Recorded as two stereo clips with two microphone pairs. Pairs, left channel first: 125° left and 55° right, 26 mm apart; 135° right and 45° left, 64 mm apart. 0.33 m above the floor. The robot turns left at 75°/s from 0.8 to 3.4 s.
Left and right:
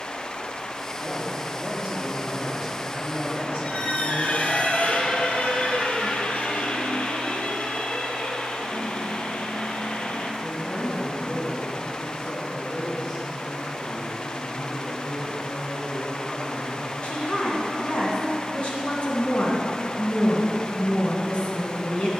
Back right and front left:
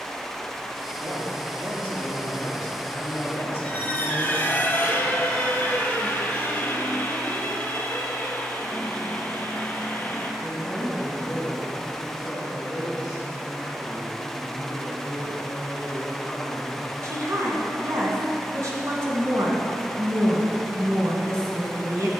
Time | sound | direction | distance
1.0 | a man speaking | 15° right | 3.5 m
3.6 | a squeak | 160° left | 1.3 m
10.4 | a woman speaking | 150° left | 3.5 m
17.0 | a woman speaking | 75° left | 2.5 m